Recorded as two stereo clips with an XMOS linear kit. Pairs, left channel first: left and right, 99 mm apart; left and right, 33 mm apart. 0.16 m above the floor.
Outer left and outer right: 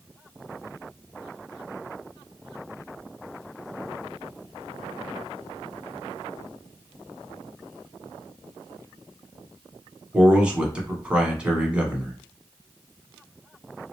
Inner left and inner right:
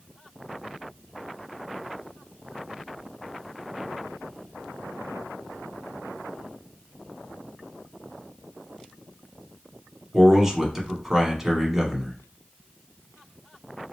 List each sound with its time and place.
10.1 s a man speaking: 10° right (ahead or behind), 1.0 m